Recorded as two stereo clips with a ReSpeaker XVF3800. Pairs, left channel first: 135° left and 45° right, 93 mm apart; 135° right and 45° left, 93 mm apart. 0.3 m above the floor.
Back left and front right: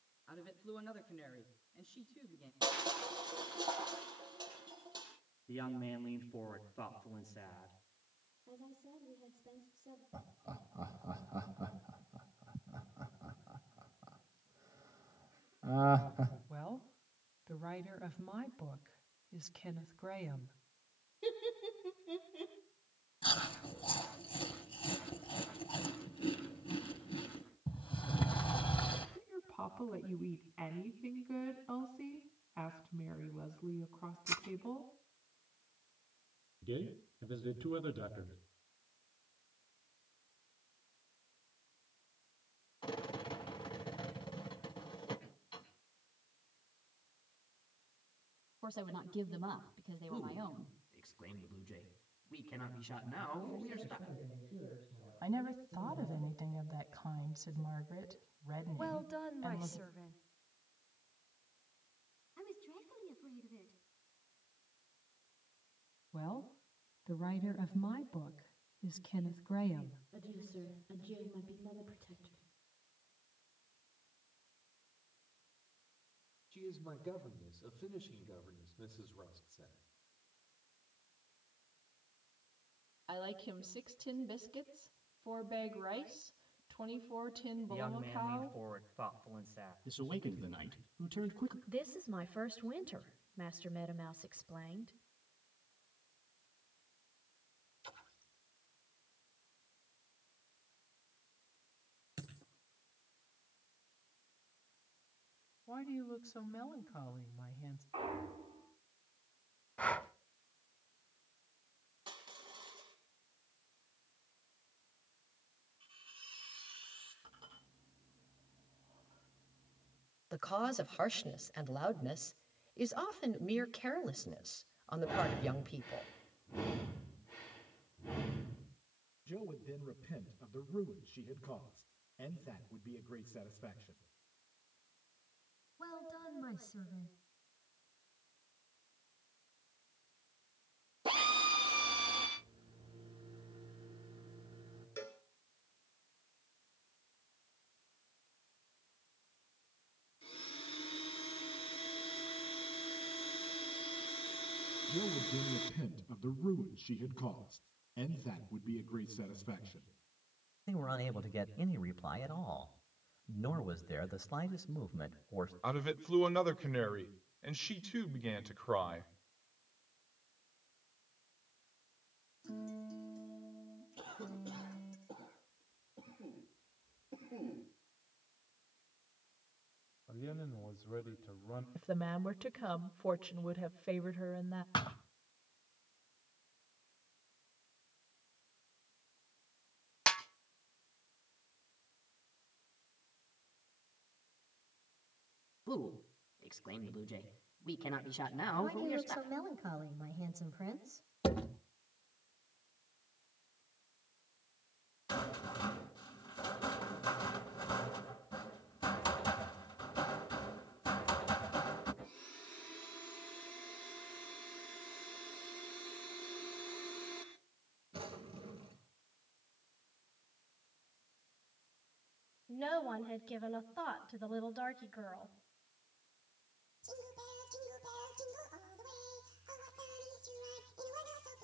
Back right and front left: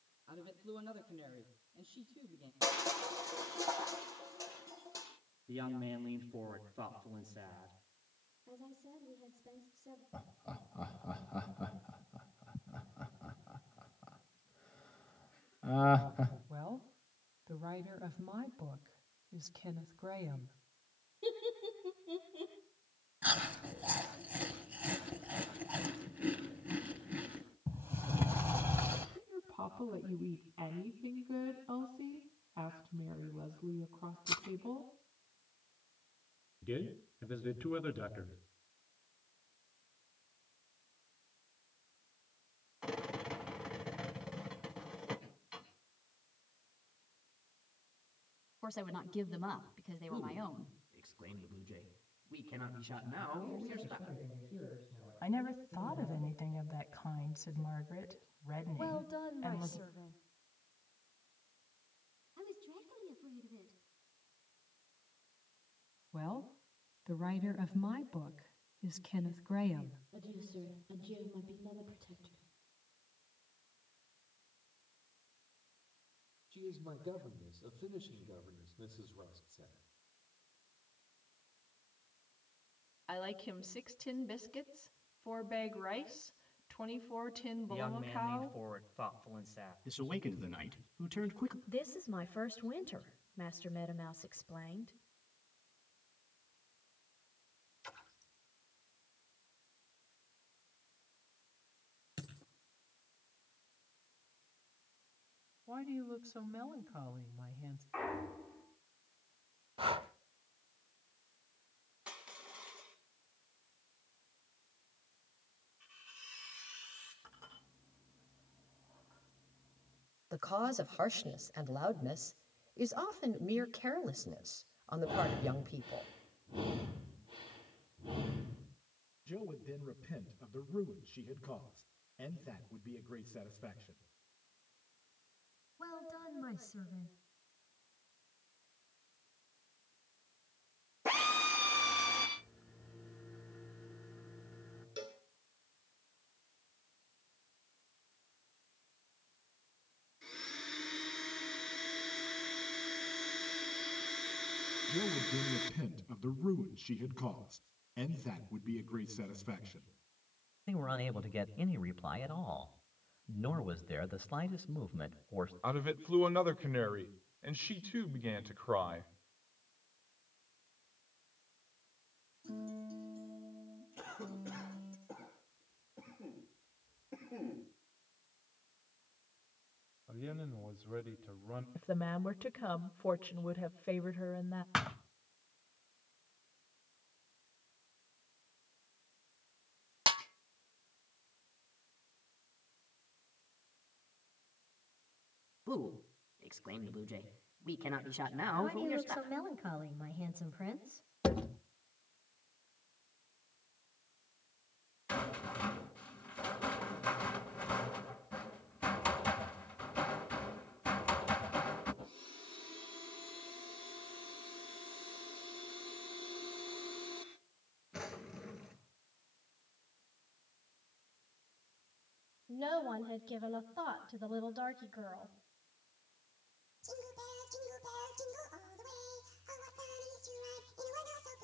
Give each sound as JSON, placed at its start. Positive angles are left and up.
{"t": 0.3, "sound": "a man speaking", "azimuth_deg": 55, "distance_m": 3.0}
{"t": 2.6, "sound": "crushing", "azimuth_deg": -5, "distance_m": 5.0}
{"t": 5.5, "sound": "a woman speaking", "azimuth_deg": 80, "distance_m": 4.0}
{"t": 8.5, "sound": "a woman speaking", "azimuth_deg": 0, "distance_m": 6.5}
{"t": 10.1, "sound": "laughter", "azimuth_deg": -65, "distance_m": 1.8}
{"t": 16.5, "sound": "a woman speaking", "azimuth_deg": 35, "distance_m": 1.2}
{"t": 21.2, "sound": "laughter", "azimuth_deg": 40, "distance_m": 6.5}
{"t": 23.2, "sound": "chewing", "azimuth_deg": 115, "distance_m": 3.0}
{"t": 27.7, "sound": "a sliding door", "azimuth_deg": 110, "distance_m": 3.0}
{"t": 29.1, "sound": "a woman speaking", "azimuth_deg": 40, "distance_m": 2.5}
{"t": 34.3, "sound": "a thud", "azimuth_deg": -105, "distance_m": 1.2}
{"t": 36.6, "sound": "a man speaking", "azimuth_deg": -60, "distance_m": 3.5}
{"t": 42.8, "sound": "a rattle", "azimuth_deg": 125, "distance_m": 1.7}
{"t": 48.6, "sound": "a woman speaking", "azimuth_deg": -40, "distance_m": 2.0}
{"t": 50.1, "sound": "a man speaking", "azimuth_deg": 50, "distance_m": 3.0}
{"t": 53.4, "sound": "a man speaking", "azimuth_deg": -40, "distance_m": 9.5}
{"t": 55.2, "sound": "a woman speaking", "azimuth_deg": -75, "distance_m": 2.5}
{"t": 58.8, "sound": "a woman speaking", "azimuth_deg": -135, "distance_m": 1.5}
{"t": 62.4, "sound": "a woman speaking", "azimuth_deg": 60, "distance_m": 3.5}
{"t": 66.1, "sound": "a woman speaking", "azimuth_deg": 130, "distance_m": 2.0}
{"t": 70.1, "sound": "a woman speaking", "azimuth_deg": 25, "distance_m": 5.0}
{"t": 76.5, "sound": "a man speaking", "azimuth_deg": 50, "distance_m": 8.5}
{"t": 83.1, "sound": "a woman speaking", "azimuth_deg": -55, "distance_m": 2.0}
{"t": 87.7, "sound": "a woman speaking", "azimuth_deg": -45, "distance_m": 1.5}
{"t": 89.8, "sound": "a man speaking", "azimuth_deg": -40, "distance_m": 2.5}
{"t": 91.7, "sound": "a woman speaking", "azimuth_deg": -100, "distance_m": 1.2}
{"t": 97.8, "sound": "a splash", "azimuth_deg": -50, "distance_m": 3.5}
{"t": 102.2, "sound": "a dropped coin", "azimuth_deg": 0, "distance_m": 3.0}
{"t": 105.7, "sound": "a woman speaking", "azimuth_deg": 90, "distance_m": 1.1}
{"t": 107.9, "sound": "a clunk", "azimuth_deg": -30, "distance_m": 6.5}
{"t": 109.8, "sound": "breathing", "azimuth_deg": 60, "distance_m": 0.6}
{"t": 112.1, "sound": "crushing", "azimuth_deg": -30, "distance_m": 2.5}
{"t": 115.8, "sound": "cutlery clinking", "azimuth_deg": -35, "distance_m": 5.0}
{"t": 117.2, "sound": "dishes clattering", "azimuth_deg": -15, "distance_m": 9.0}
{"t": 120.3, "sound": "a woman speaking", "azimuth_deg": 50, "distance_m": 1.0}
{"t": 125.0, "sound": "breathing", "azimuth_deg": 65, "distance_m": 7.5}
{"t": 129.3, "sound": "a man speaking", "azimuth_deg": 170, "distance_m": 1.6}
{"t": 135.8, "sound": "a woman speaking", "azimuth_deg": 170, "distance_m": 3.0}
{"t": 141.1, "sound": "a drill", "azimuth_deg": -20, "distance_m": 8.5}
{"t": 142.4, "sound": "a microwave", "azimuth_deg": -45, "distance_m": 4.0}
{"t": 145.0, "sound": "a cowbell", "azimuth_deg": 70, "distance_m": 1.3}
{"t": 150.2, "sound": "a blender", "azimuth_deg": 140, "distance_m": 1.5}
{"t": 154.9, "sound": "a man speaking", "azimuth_deg": 140, "distance_m": 2.0}
{"t": 160.7, "sound": "a man speaking", "azimuth_deg": 160, "distance_m": 1.1}
{"t": 165.6, "sound": "a man speaking", "azimuth_deg": 35, "distance_m": 0.9}
{"t": 172.4, "sound": "a guitar", "azimuth_deg": 35, "distance_m": 6.0}
{"t": 174.0, "sound": "a cough", "azimuth_deg": -20, "distance_m": 8.0}
{"t": 180.1, "sound": "a man speaking", "azimuth_deg": 110, "distance_m": 1.1}
{"t": 181.8, "sound": "a woman speaking", "azimuth_deg": -105, "distance_m": 0.9}
{"t": 184.7, "sound": "a thud", "azimuth_deg": 130, "distance_m": 0.6}
{"t": 190.1, "sound": "a snare drum", "azimuth_deg": 55, "distance_m": 0.5}
{"t": 195.7, "sound": "a man speaking", "azimuth_deg": 105, "distance_m": 2.5}
{"t": 198.6, "sound": "a woman speaking", "azimuth_deg": -15, "distance_m": 1.9}
{"t": 201.2, "sound": "a thud", "azimuth_deg": 145, "distance_m": 2.5}
{"t": 205.1, "sound": "a rattle", "azimuth_deg": 150, "distance_m": 2.5}
{"t": 212.0, "sound": "a blender", "azimuth_deg": 65, "distance_m": 6.0}
{"t": 217.9, "sound": "a drawer", "azimuth_deg": -40, "distance_m": 2.0}
{"t": 222.5, "sound": "a woman speaking", "azimuth_deg": 60, "distance_m": 2.5}
{"t": 226.8, "sound": "singing", "azimuth_deg": -5, "distance_m": 4.0}